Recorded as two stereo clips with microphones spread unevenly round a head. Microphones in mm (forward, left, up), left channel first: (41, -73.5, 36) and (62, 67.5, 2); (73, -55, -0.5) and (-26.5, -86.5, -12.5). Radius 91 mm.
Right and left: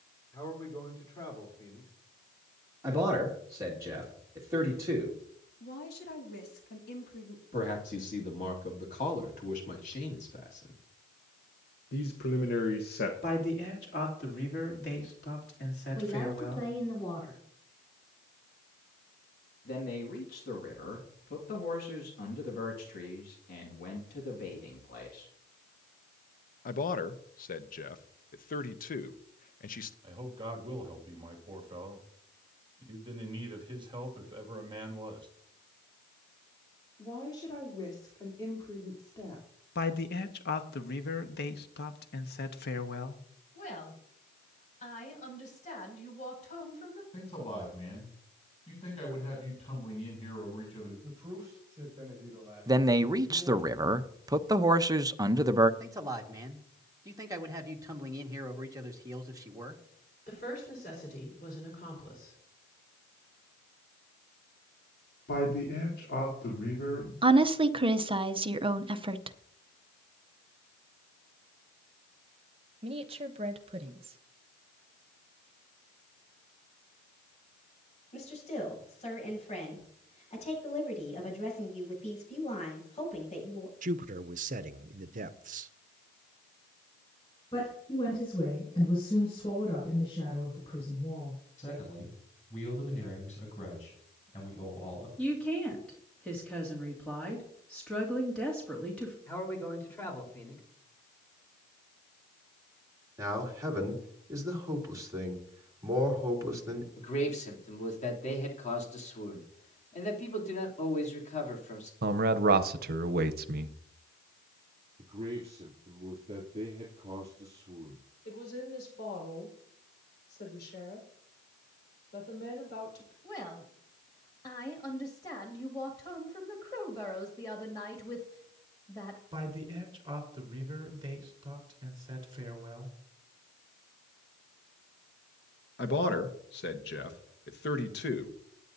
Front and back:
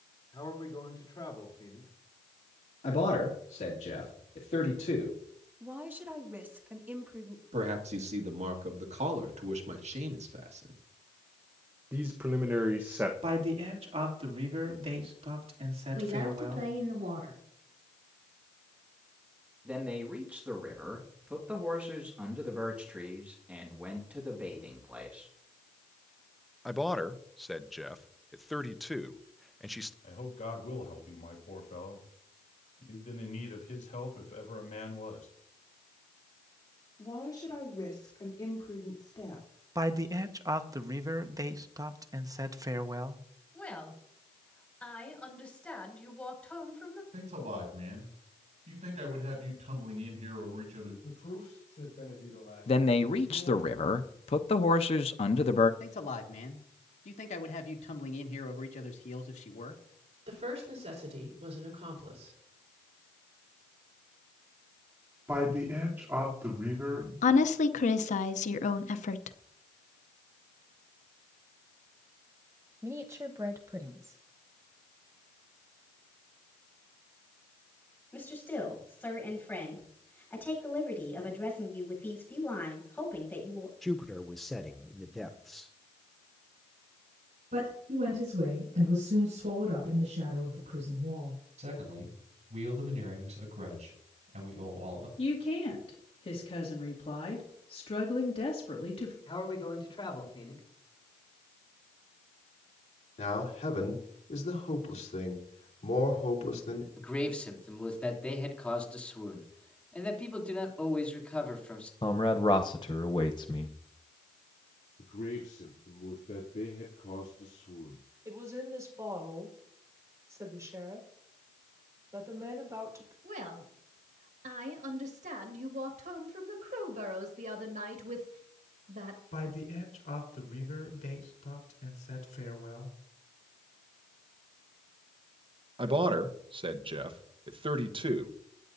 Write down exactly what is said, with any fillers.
How are we going to travel, Phoenix? I bought her, said Jeff. At thirty-two. Why should I risk an imprudent. Perhaps you see the mark of the collar to which my chain is fastened. These preliminaries set. By the edge of the river, they stopped and said We farewell. We love to play in the water. Then they reached the river, put the horses under the birch trees, and went to the bathing place. I bought her, said Jeff, at thirty-two, and she. I hope God will help you, my poor fellow. You've been in need of his help if ever a man was. Why should I risk an imprudent step? By the edge of the river, they stopped and said farewell. Well, I understand you walked home from the. It's a lie, man. You think I would have you tumbling in here over each other's. The proofs, says Benedito last. Then they reached the river, put the horses under the birch. It's alive, man. Do you think I would have you tumbling in here over each other's heels if she were? The first necessity was an accomplice. By the edge of the river. Honestly criticize your own effort. Miniature bread puddings. Mister Still, sir and friend, I take the liberty of addressing you with these few lines, hoping that you will. Jupiter was setting in the depths. But he went his way and was soon swallowed up in the shadow of the prison wall. Secondly, we owe the Venerians a grudge, and we owe all of them. You can't, his cousin replied, struggling desperately to. How are we going to travel, Phoenix? Now, heaven is the hopeless thing, more hopeless than. The grave symptom was that they had caused a swoon, and that people do not always recover from. Comrade Rossiter awaits me. The grave symptom was that they had caused a swoon. It was in this bottle, said the sheriff, that the men about to. Well, I understand you walked home from the Crowboroughs the other night with that. By the edge of the river, they stopped and said farewell. I bought her, said Jeff, at thirty-two,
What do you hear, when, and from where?
0.3 s a man speaking: 35° right, 3.5 m
2.8 s a man speaking: 10° left, 2 m
5.6 s a woman speaking: 90° right, 2.5 m
7.5 s a man speaking: 150° right, 1.9 m
11.9 s a man speaking: 90° right, 1.3 m
13.2 s a man speaking: 135° right, 3 m
15.9 s a woman speaking: 165° right, 3.5 m
19.6 s a man speaking: 85° right, 2 m
26.6 s a man speaking: 75° right, 0.8 m
30.0 s a man speaking: 25° left, 2 m
37.0 s a woman speaking: 35° right, 3.5 m
39.8 s a man speaking: 115° right, 1.1 m
43.5 s a woman speaking: 60° right, 6.5 m
47.1 s a man speaking: 160° right, 6.5 m
51.0 s a man speaking: 15° left, 5.5 m
52.7 s a man speaking: 40° left, 0.7 m
55.8 s a man speaking: 15° left, 1.7 m
60.3 s a woman speaking: 150° right, 4 m
65.3 s a man speaking: 90° right, 3 m
67.2 s a woman speaking: 30° left, 0.7 m
72.8 s a woman speaking: 125° left, 0.8 m
78.1 s a woman speaking: 55° right, 8 m
83.8 s a man speaking: 110° left, 0.6 m
87.5 s a woman speaking: 165° right, 6 m
91.6 s a man speaking: 155° right, 8 m
95.2 s a woman speaking: 15° right, 2.5 m
99.3 s a man speaking: 25° right, 4 m
103.2 s a man speaking: 10° left, 3 m
107.0 s a man speaking: 60° right, 3 m
112.0 s a man speaking: 85° left, 0.8 m
115.0 s a man speaking: 35° left, 3 m
118.2 s a woman speaking: 100° right, 5 m
123.2 s a woman speaking: 170° right, 2 m
129.3 s a man speaking: 25° left, 4 m
135.8 s a man speaking: 130° right, 1.1 m